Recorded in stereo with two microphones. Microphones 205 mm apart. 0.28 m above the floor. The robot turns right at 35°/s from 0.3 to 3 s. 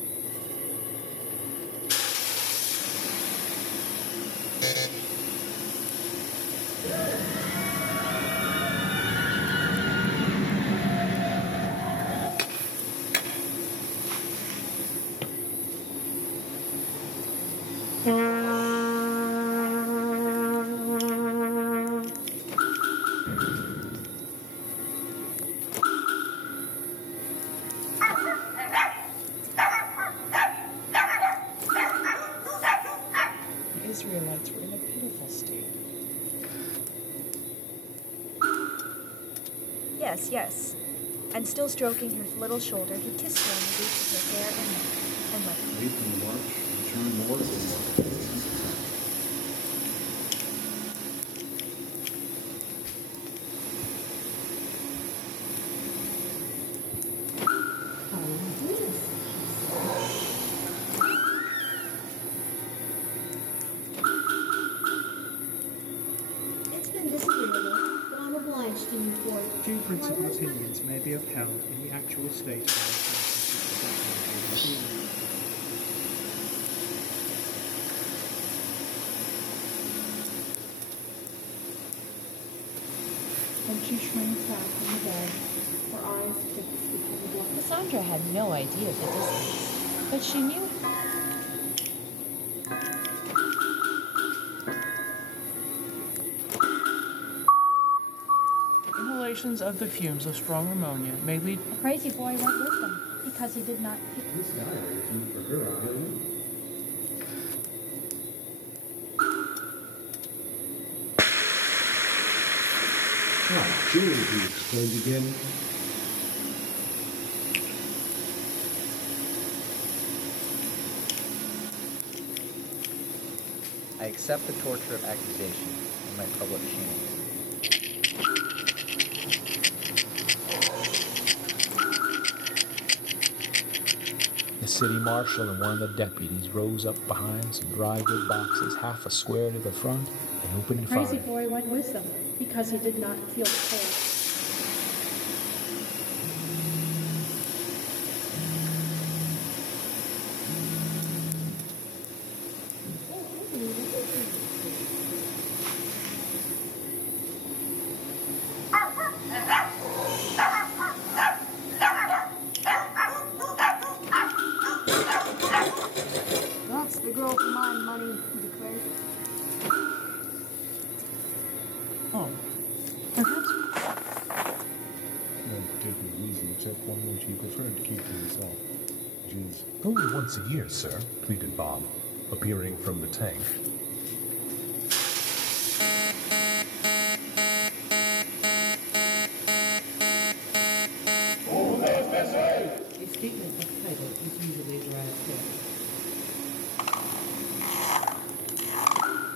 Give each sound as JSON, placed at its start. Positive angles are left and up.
{"t": 4.6, "sound": "a buzzer", "side_deg": 20, "distance_m": 3.0}
{"t": 6.8, "sound": "a scream", "side_deg": 65, "distance_m": 5.5}
{"t": 12.4, "sound": "a clap", "side_deg": 50, "distance_m": 4.0}
{"t": 15.2, "sound": "a drawer", "side_deg": 35, "distance_m": 1.6}
{"t": 18.1, "sound": "a trumpet", "side_deg": 35, "distance_m": 3.0}
{"t": 23.3, "sound": "an explosion", "side_deg": 50, "distance_m": 0.6}
{"t": 28.0, "sound": "a dog barking", "side_deg": 5, "distance_m": 2.0}
{"t": 33.7, "sound": "a woman speaking", "side_deg": 35, "distance_m": 1.8}
{"t": 40.0, "sound": "a woman speaking", "side_deg": 5, "distance_m": 1.1}
{"t": 45.7, "sound": "a man speaking", "side_deg": 50, "distance_m": 7.0}
{"t": 47.4, "sound": "writing", "side_deg": 75, "distance_m": 9.5}
{"t": 52.8, "sound": "a whoosh", "side_deg": -50, "distance_m": 0.7}
{"t": 58.1, "sound": "a woman speaking", "side_deg": 65, "distance_m": 6.5}
{"t": 61.0, "sound": "a baby crying", "side_deg": 30, "distance_m": 1.7}
{"t": 66.7, "sound": "a woman speaking", "side_deg": 75, "distance_m": 7.0}
{"t": 69.6, "sound": "a man speaking", "side_deg": 55, "distance_m": 2.0}
{"t": 74.4, "sound": "whispering", "side_deg": -20, "distance_m": 1.0}
{"t": 83.7, "sound": "a woman speaking", "side_deg": 25, "distance_m": 6.0}
{"t": 87.5, "sound": "a woman speaking", "side_deg": -30, "distance_m": 1.4}
{"t": 90.8, "sound": "a clunk", "side_deg": 55, "distance_m": 7.5}
{"t": 97.5, "sound": "a siren", "side_deg": -5, "distance_m": 3.5}
{"t": 99.0, "sound": "a woman speaking", "side_deg": 0, "distance_m": 1.3}
{"t": 101.7, "sound": "a woman speaking", "side_deg": 0, "distance_m": 1.3}
{"t": 104.3, "sound": "a man speaking", "side_deg": 70, "distance_m": 7.5}
{"t": 111.2, "sound": "a hiss", "side_deg": -15, "distance_m": 0.9}
{"t": 113.5, "sound": "a man speaking", "side_deg": 55, "distance_m": 5.5}
{"t": 117.5, "sound": "a finger snap", "side_deg": 40, "distance_m": 2.5}
{"t": 124.0, "sound": "a man speaking", "side_deg": -5, "distance_m": 1.1}
{"t": 127.6, "sound": "a rattle", "side_deg": 40, "distance_m": 0.5}
{"t": 134.6, "sound": "a man speaking", "side_deg": 25, "distance_m": 0.9}
{"t": 140.8, "sound": "a woman speaking", "side_deg": 15, "distance_m": 6.5}
{"t": 146.2, "sound": "a phone buzzing", "side_deg": 60, "distance_m": 4.0}
{"t": 153.1, "sound": "a woman speaking", "side_deg": 30, "distance_m": 8.0}
{"t": 158.7, "sound": "a dog barking", "side_deg": 5, "distance_m": 1.0}
{"t": 164.9, "sound": "a drawer", "side_deg": 70, "distance_m": 5.0}
{"t": 166.7, "sound": "a woman speaking", "side_deg": 15, "distance_m": 2.5}
{"t": 172.1, "sound": "a woman speaking", "side_deg": -30, "distance_m": 2.0}
{"t": 173.6, "sound": "footsteps", "side_deg": 0, "distance_m": 1.6}
{"t": 175.4, "sound": "a man speaking", "side_deg": 35, "distance_m": 1.7}
{"t": 179.8, "sound": "a man speaking", "side_deg": -20, "distance_m": 1.4}
{"t": 185.8, "sound": "an alarm clock", "side_deg": -25, "distance_m": 0.9}
{"t": 191.5, "sound": "a shout", "side_deg": 45, "distance_m": 1.9}
{"t": 193.0, "sound": "a woman speaking", "side_deg": 45, "distance_m": 6.5}
{"t": 196.8, "sound": "a zipper", "side_deg": 35, "distance_m": 1.6}